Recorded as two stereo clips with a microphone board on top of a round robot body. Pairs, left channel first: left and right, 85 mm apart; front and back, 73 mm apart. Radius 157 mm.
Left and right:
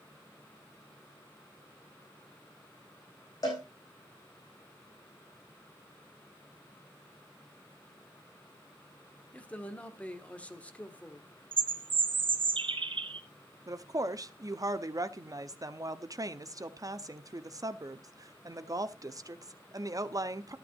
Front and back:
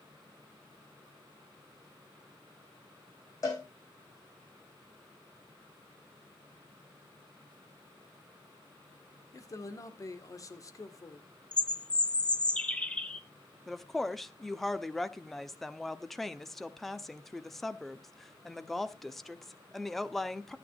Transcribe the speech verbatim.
If the Lenape are so skillful. But of course, you hardly recognize them while the train is still passing through the suburbs and the golf districts and the outlying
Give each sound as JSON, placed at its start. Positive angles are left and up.
{"t": 3.4, "sound": "a cowbell", "azimuth_deg": 45, "distance_m": 7.5}
{"t": 9.3, "sound": "a man speaking", "azimuth_deg": 20, "distance_m": 1.9}
{"t": 11.5, "sound": "a bird", "azimuth_deg": -75, "distance_m": 1.2}
{"t": 13.7, "sound": "a woman speaking", "azimuth_deg": -85, "distance_m": 1.1}